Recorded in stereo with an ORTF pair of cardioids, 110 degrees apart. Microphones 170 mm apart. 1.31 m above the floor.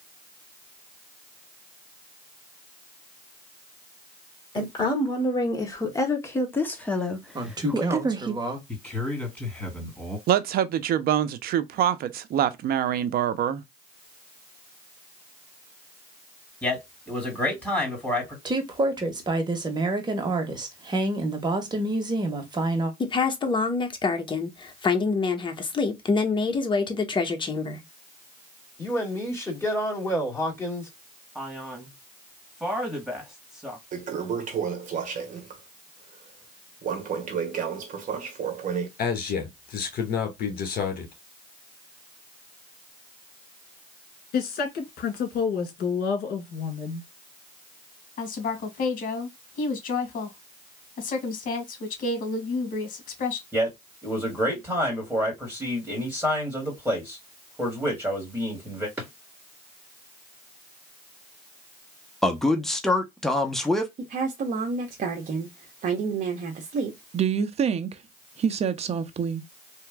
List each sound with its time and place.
4.5 s a woman speaking: 25° left, 2.5 m; by 8.3 s 30° right, 0.9 m
7.3 s a man speaking: 25° right, 1.5 m
8.7 s a man speaking: 5° left, 3 m
10.3 s a woman speaking: 65° right, 0.6 m
16.6 s a man speaking: 5° left, 3 m
18.4 s a woman speaking: 25° right, 1.4 m
23.0 s a woman speaking: 30° left, 1.1 m
28.8 s a man speaking: 15° left, 2.5 m
31.4 s a man speaking: 5° right, 2.5 m
33.9 s a toilet flushing: 50° right, 1.2 m
39.0 s a man speaking: 60° left, 2 m
44.3 s a woman speaking: 65° left, 1.7 m
48.2 s a woman speaking: 55° left, 1.9 m
53.5 s a man speaking: 10° right, 2 m
59.0 s a drawer: 10° right, 1.9 m
62.2 s a man speaking: straight ahead, 0.8 m
64.0 s a woman speaking: 55° right, 0.9 m
67.1 s a woman speaking: 40° right, 0.6 m